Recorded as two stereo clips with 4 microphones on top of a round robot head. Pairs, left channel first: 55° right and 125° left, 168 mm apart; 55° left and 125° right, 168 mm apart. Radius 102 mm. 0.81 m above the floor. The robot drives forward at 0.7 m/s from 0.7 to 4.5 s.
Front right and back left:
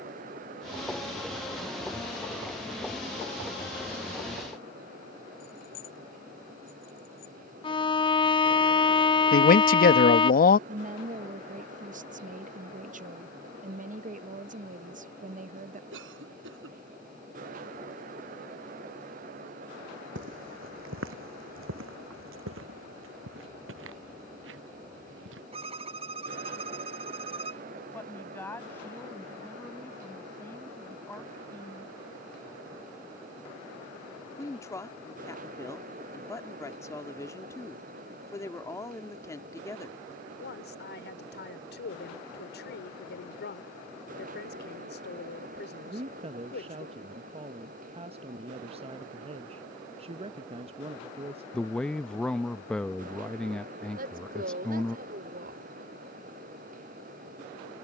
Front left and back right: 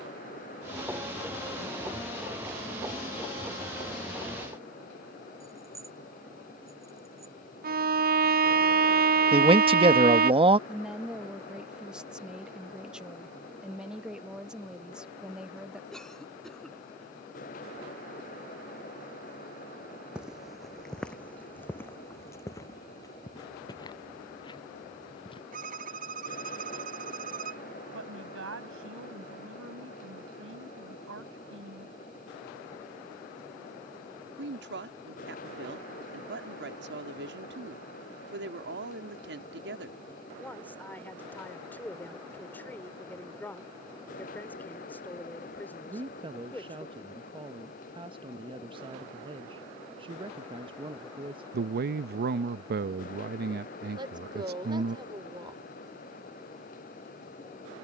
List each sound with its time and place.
5.4 s keys jangling: 55° right
7.6 s a violin: 110° right
9.3 s a man speaking: 75° right
10.7 s a woman speaking: 150° left
15.9 s a cough: 140° left
20.1 s footsteps: 145° left; by 25.4 s 115° left
25.5 s a violin: 175° right
27.9 s a woman speaking: 130° right
34.4 s a woman speaking: 125° right
40.4 s a woman speaking: 30° right
45.9 s a woman speaking: 175° left
51.5 s a man speaking: 135° right
54.0 s a woman speaking: 165° left